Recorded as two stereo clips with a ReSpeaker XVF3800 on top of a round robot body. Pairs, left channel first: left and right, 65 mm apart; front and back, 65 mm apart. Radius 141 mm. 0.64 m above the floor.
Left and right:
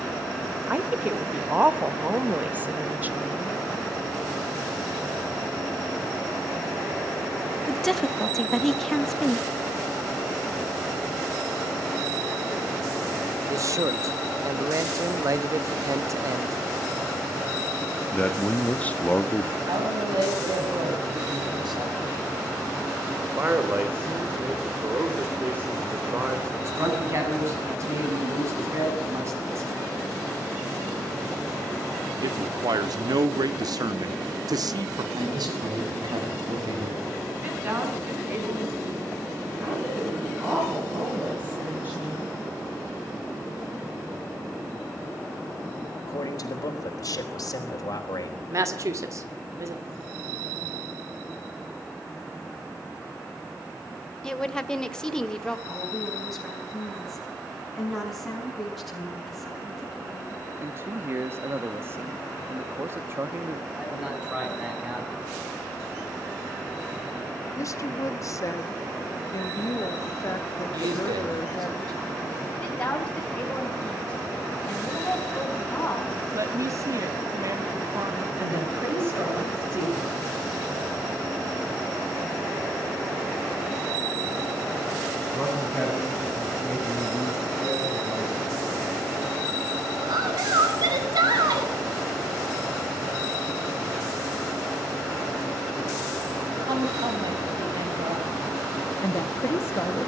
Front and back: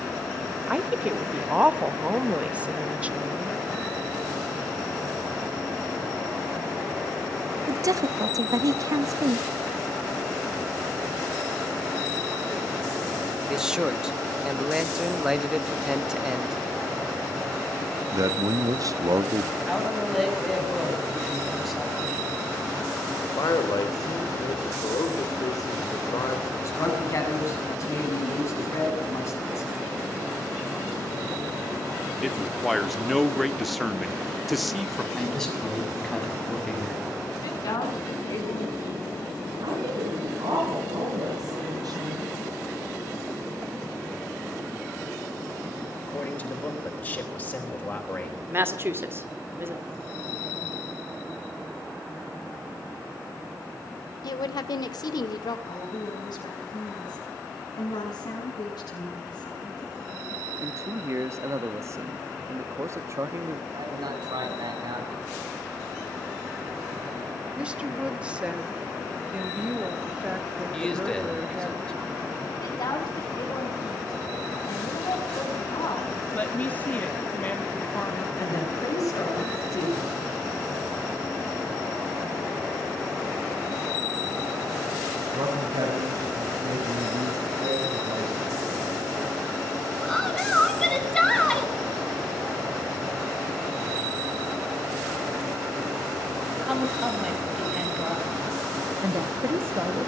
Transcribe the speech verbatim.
I think it would be awful homeless eventually. With difficulty, but he can speak. Is short, and the lantern lighted it from end to end. That wingless larval Firelight seems to make the corroded faces of the flies. Sparky caterpillars continue to use his red amongst insect. It requires no great discernment to see from and disappointed cut looking. Sit down at the table with me. I think it would be awful homeless eventually. According to the booklet, the ship was simple to operate. Massachusetts. Visit. It would have been exceedingly droll. All the years recognized, and not a sound reached him of the second. In two years, another was seen. In the course of charting the... I will not try that now. Mister Woods said, in view of the fact that the murderer had... Sit down to the table and eat. Let me see it, commanded the farmer. And then pretty started singing. The sparkling caterpillars have making me lose the thread of my speech. Oh no, I'm gonna die! Come, come, my pretty Pandora. And that pretty star was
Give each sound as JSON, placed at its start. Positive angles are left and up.
{"t": 0.7, "sound": "a woman speaking", "azimuth_deg": -125, "distance_m": 1.0}
{"t": 7.7, "sound": "a woman speaking", "azimuth_deg": 175, "distance_m": 1.1}
{"t": 13.5, "sound": "a man speaking", "azimuth_deg": -100, "distance_m": 1.0}
{"t": 18.1, "sound": "a man speaking", "azimuth_deg": 160, "distance_m": 1.1}
{"t": 19.7, "sound": "a man speaking", "azimuth_deg": -90, "distance_m": 6.0}
{"t": 23.4, "sound": "a man speaking", "azimuth_deg": -30, "distance_m": 2.5}
{"t": 26.6, "sound": "a man speaking", "azimuth_deg": -45, "distance_m": 8.0}
{"t": 32.2, "sound": "a man speaking", "azimuth_deg": -90, "distance_m": 1.6}
{"t": 35.1, "sound": "a man speaking", "azimuth_deg": -85, "distance_m": 7.0}
{"t": 37.4, "sound": "a woman speaking", "azimuth_deg": -30, "distance_m": 6.5}
{"t": 39.6, "sound": "a woman speaking", "azimuth_deg": -155, "distance_m": 8.0}
{"t": 46.1, "sound": "a man speaking", "azimuth_deg": 65, "distance_m": 4.0}
{"t": 48.5, "sound": "a woman speaking", "azimuth_deg": -125, "distance_m": 2.5}
{"t": 54.2, "sound": "a woman speaking", "azimuth_deg": 10, "distance_m": 2.5}
{"t": 55.7, "sound": "a woman speaking", "azimuth_deg": 0, "distance_m": 6.5}
{"t": 60.6, "sound": "a man speaking", "azimuth_deg": -140, "distance_m": 1.0}
{"t": 63.7, "sound": "a man speaking", "azimuth_deg": -165, "distance_m": 5.5}
{"t": 67.6, "sound": "a woman speaking", "azimuth_deg": 110, "distance_m": 1.7}
{"t": 70.7, "sound": "a man speaking", "azimuth_deg": -75, "distance_m": 3.5}
{"t": 72.6, "sound": "a woman speaking", "azimuth_deg": 25, "distance_m": 5.5}
{"t": 76.3, "sound": "a woman speaking", "azimuth_deg": -60, "distance_m": 2.0}
{"t": 78.4, "sound": "a woman speaking", "azimuth_deg": -35, "distance_m": 8.5}
{"t": 85.1, "sound": "a man speaking", "azimuth_deg": -175, "distance_m": 5.0}
{"t": 90.0, "sound": "a woman speaking", "azimuth_deg": -80, "distance_m": 4.5}
{"t": 96.6, "sound": "a woman speaking", "azimuth_deg": -100, "distance_m": 5.5}
{"t": 99.0, "sound": "a woman speaking", "azimuth_deg": 135, "distance_m": 1.3}